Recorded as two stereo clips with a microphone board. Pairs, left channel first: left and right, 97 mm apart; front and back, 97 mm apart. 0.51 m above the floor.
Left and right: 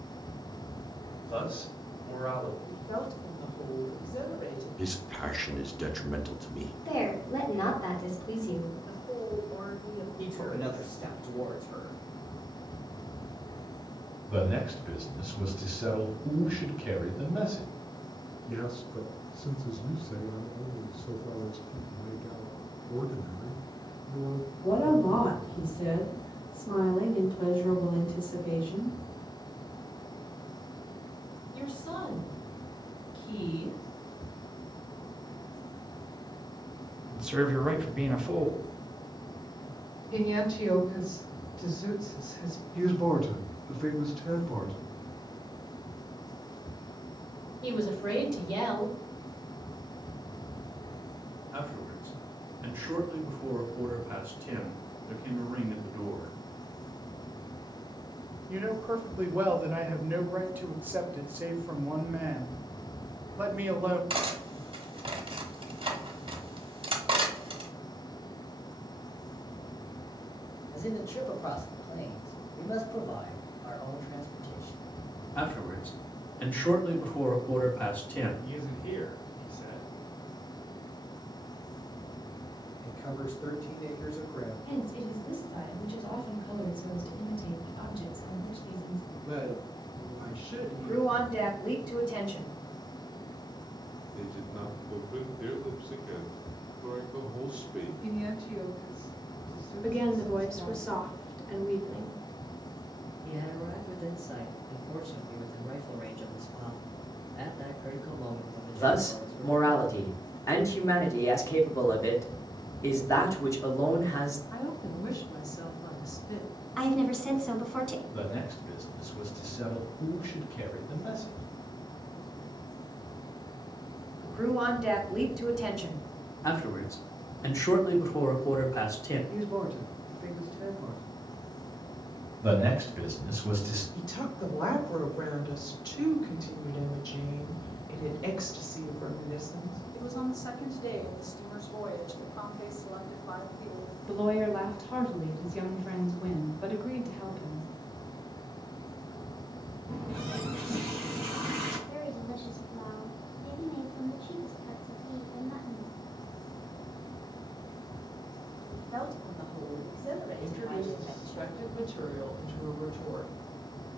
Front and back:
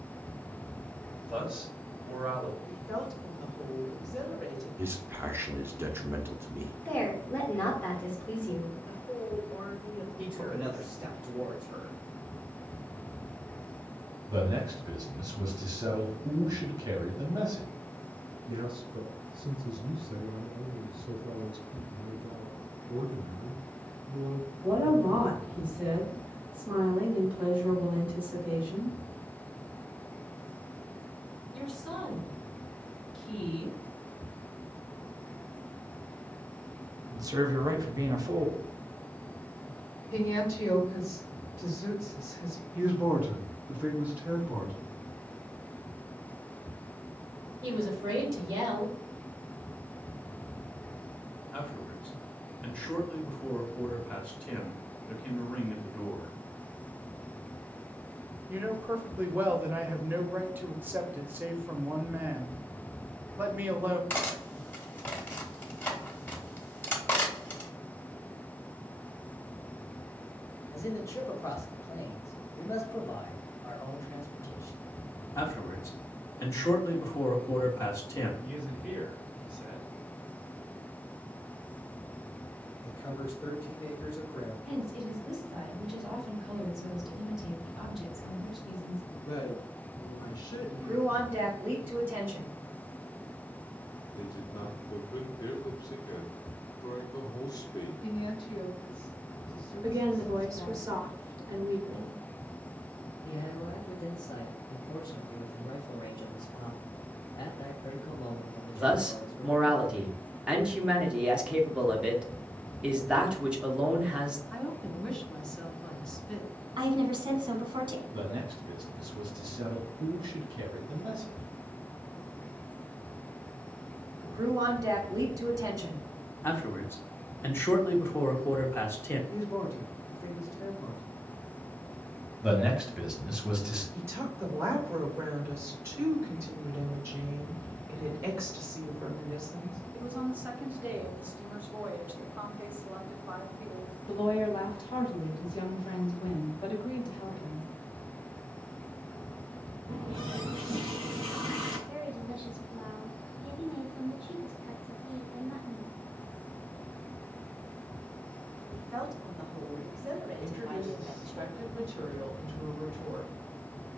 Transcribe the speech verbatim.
Thus, morality felt on the whole exhilarating. His passion is detrimental to me. There, let not that displease you. The whole army of He took another step towards her. The next business was to settle who should carry the message. Yes, but since, as you say, I'm only so far as people make out ordinary, well... What a lot, he said, smiling in pleasurable anticipation. Your son, Keith. Serve you right for being a fool. King Antiochus deserts his... He is Barton, the famous Tad Barton. He was afraid to yell. Afterwards, and shortly before a quarter past ten, there came a ring at the door. You know perfectly well that I have no right to accept it save from one man. Let me alone. As in the trip across the plains, we must provide our own transportation. Afterwards, and shortly before a quarter past ten. He isn't here, he said. It covers thirteen acres of ground. Hence, it is this side which is often colored so as to imitate the objects on which these incidents. But I should. Crew on deck, leap to attention. They did not open their lips again during the whole speed. King Antiochus. Again, the voice was soft and wheedling. He had arrived within sight, unfortunately within rifle range of his father, at that critical moment when the Thus, morality, and humanity as capable of it, is that which alone has... I often wished myself by the spit. I have never said so before, too. The next business was to settle who should carry the message. The crew on deck, leap to attention. Afterwards, and shortly before a quarter past ten. He's Barton, the famous Tad Barton. The next business was to... He tucked the lap rope round us, too, continued Emma Jane, in an ecstasy of reminiscence. It was on the second day of the steamer's voyage that Pompey selected five people. The lawyer laughed heartily at his young friend's whim, but agreed to help him. Very delicious flour, maybe made from the cheapest cuts of beef and mutton. We felt on the whole exhilarated by the introduced suspected material into a retort.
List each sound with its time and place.
1.2 s a man speaking: 105° left, 2.5 m
2.7 s a woman speaking: 90° left, 1.7 m
4.8 s a man speaking: straight behind, 0.7 m
6.8 s a woman speaking: 65° left, 1.5 m
8.8 s a woman speaking: 55° left, 1.6 m
10.2 s a man speaking: 105° left, 2 m
14.3 s a man speaking: 175° left, 1.2 m
18.5 s a man speaking: 170° left, 1.2 m
24.6 s a woman speaking: 110° left, 2.0 m
31.5 s a woman speaking: 90° left, 2 m
37.1 s a man speaking: 170° right, 0.8 m
40.1 s a woman speaking: 55° left, 1.5 m
42.7 s a man speaking: 170° left, 1.3 m
47.6 s a woman speaking: 130° left, 2.5 m
51.5 s a man speaking: 60° right, 1.2 m
58.5 s a man speaking: 135° right, 0.8 m
64.1 s cutlery clinking: 70° right, 0.9 m
70.7 s a man speaking: 45° left, 1.1 m
75.3 s a man speaking: 30° left, 1.3 m
78.4 s a man speaking: 105° left, 1.9 m
82.8 s a man speaking: 45° left, 1.2 m
84.7 s a woman speaking: 95° left, 2 m
89.1 s a woman speaking: 20° right, 0.8 m
90.7 s a woman speaking: 115° left, 2.5 m
94.1 s a man speaking: 20° right, 1.2 m
98.0 s a woman speaking: 5° left, 1.2 m
99.8 s a woman speaking: 165° left, 0.9 m
103.2 s a man speaking: straight ahead, 1.0 m
108.8 s a man speaking: 110° left, 1.0 m
114.5 s a woman speaking: 80° left, 1.0 m
116.8 s a woman speaking: 175° left, 1.2 m
118.1 s a man speaking: 145° left, 2.5 m
124.2 s a woman speaking: 175° right, 1.3 m
126.4 s a man speaking: 55° left, 1.0 m
129.3 s a man speaking: 25° right, 1.0 m
132.4 s a man speaking: 110° right, 1.1 m
133.9 s a woman speaking: 125° left, 1.9 m
139.9 s a woman speaking: 115° left, 1.0 m
144.1 s a woman speaking: straight ahead, 1.5 m
149.9 s a running tap: 140° left, 2.5 m
151.9 s a woman speaking: 105° left, 1.7 m
158.7 s a woman speaking: 95° left, 1.6 m
160.4 s a woman speaking: 115° left, 2.5 m